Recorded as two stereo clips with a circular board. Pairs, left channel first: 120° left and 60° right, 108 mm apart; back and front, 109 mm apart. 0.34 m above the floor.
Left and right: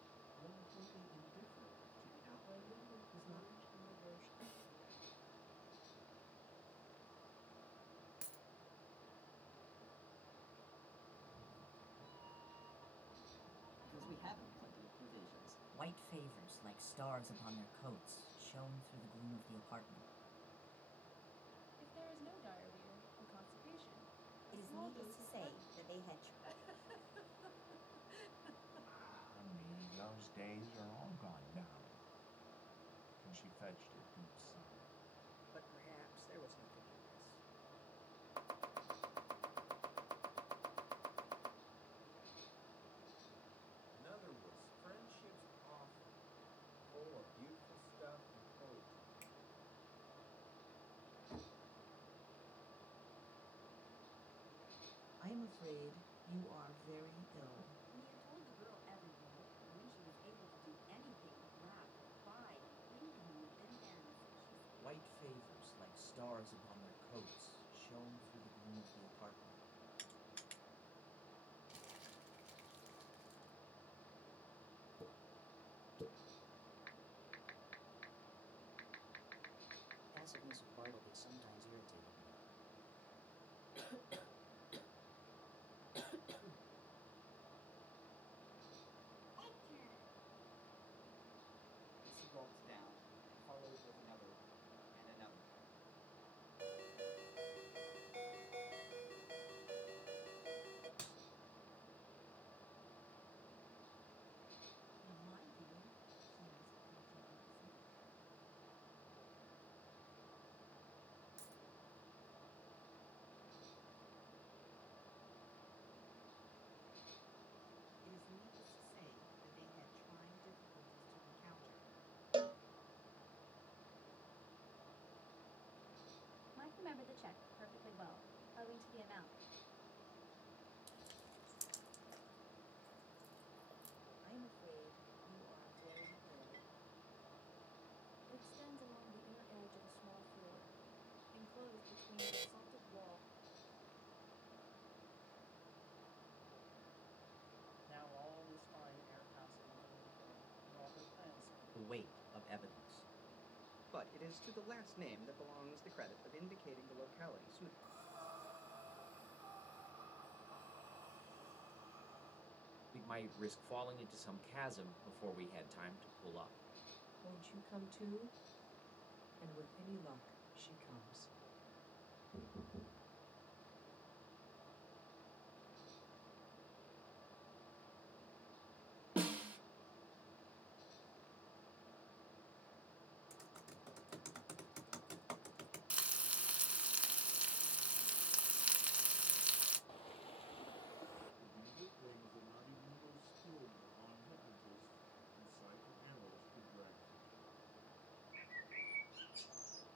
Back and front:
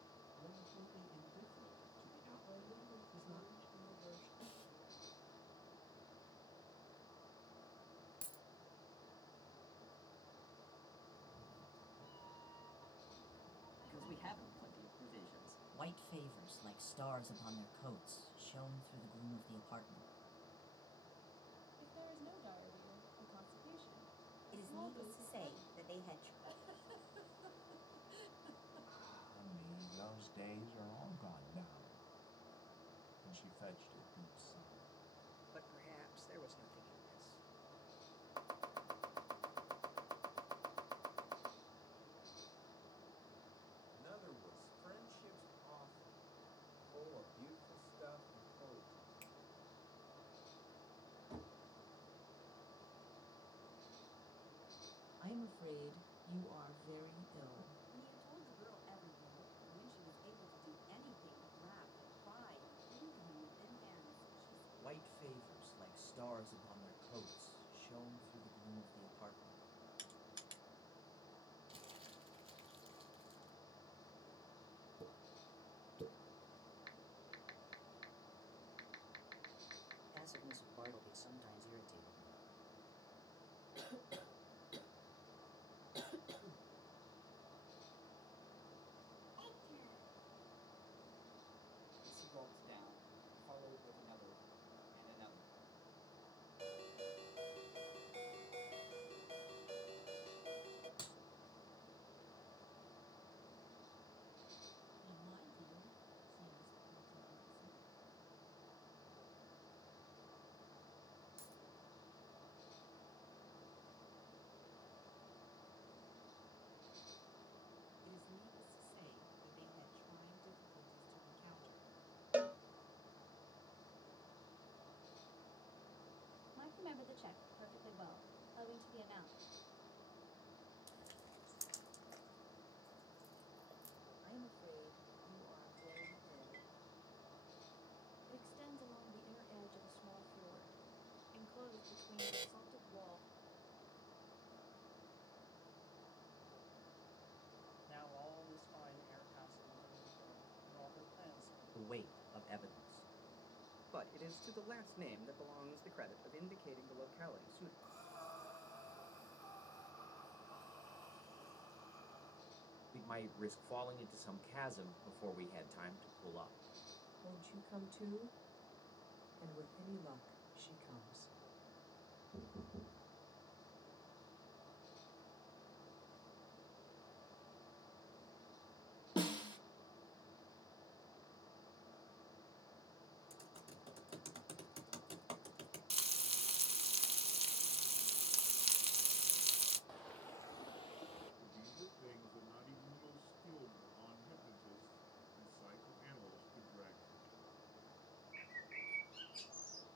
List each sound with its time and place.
0.4 s a man speaking: 10° left, 2.5 m
2.4 s a woman speaking: 150° right, 1.9 m
4.4 s a snare drum: 170° right, 0.8 m
8.2 s a dropped coin: 140° right, 1.0 m
11.1 s a cat meowing: 110° right, 1.5 m
13.8 s a man speaking: 110° right, 1.9 m
15.7 s a man speaking: 175° right, 1.5 m
21.8 s a woman speaking: 25° left, 1.6 m
24.5 s a woman speaking: 130° left, 1.1 m
26.4 s a giggle: 40° left, 0.6 m
28.9 s a man speaking: 165° right, 1.4 m
35.5 s a man speaking: 85° left, 0.8 m
38.4 s chopping: 30° right, 0.7 m
43.9 s a man speaking: 5° right, 1.7 m
49.2 s a finger snap: 5° left, 1.9 m
51.3 s knocking: 45° left, 2.5 m
55.2 s a woman speaking: 10° right, 1.7 m
57.9 s a woman speaking: 135° right, 2 m
64.8 s a man speaking: 150° left, 1.4 m
70.0 s crushing: 45° left, 1.3 m
71.7 s crumpling: 20° left, 3 m
75.0 s a pop: 25° left, 2.5 m
76.9 s typing on a keyboard: 50° left, 1.2 m
80.1 s a man speaking: 40° right, 1.0 m
83.8 s a cough: 50° left, 2.0 m
89.4 s a child speaking: 25° left, 1.6 m
92.0 s a man speaking: 45° left, 2 m
96.6 s a ringtone: 15° left, 2.5 m
101.0 s a clap: 165° right, 1.3 m
105.0 s a woman speaking: 40° left, 3 m
111.4 s a dropped coin: 5° left, 1.8 m
118.0 s a woman speaking: 40° left, 2.5 m
122.3 s a cowbell: 70° right, 0.5 m
126.5 s a woman speaking: 15° left, 2.5 m
130.9 s crushing: 40° right, 1.4 m
134.2 s a woman speaking: 20° right, 1.0 m
135.8 s a clink: 55° right, 0.6 m
138.3 s a woman speaking: 105° right, 1.4 m
142.2 s a buzzer: 30° right, 0.6 m
147.9 s a woman speaking: 125° right, 2 m
151.7 s a man speaking: 145° right, 1.2 m
153.9 s a man speaking: 10° left, 0.8 m
157.8 s breathing: 125° right, 1.9 m
162.9 s a man speaking: 145° right, 1.0 m
167.2 s a woman speaking: 45° left, 1.5 m
172.3 s knocking: 45° left, 0.8 m
179.2 s a snare drum: 135° right, 1.5 m
183.3 s typing on a keyboard: 25° left, 2.5 m
185.9 s frying: 15° left, 0.5 m
189.9 s footsteps: 95° left, 0.7 m; by 191.3 s 170° right, 0.7 m
191.4 s a man speaking: 80° right, 1.6 m
198.3 s a bird: 115° left, 1.1 m